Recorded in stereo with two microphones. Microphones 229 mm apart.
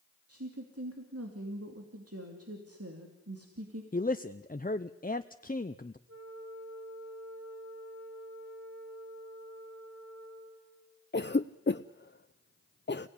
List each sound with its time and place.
0.3 s a woman speaking: 80° right, 2.5 m
3.9 s a man speaking: 35° left (ahead or behind), 0.6 m
6.1 s a flute: 85° right, 4 m
11.1 s a cough: 50° left (ahead or behind), 0.5 m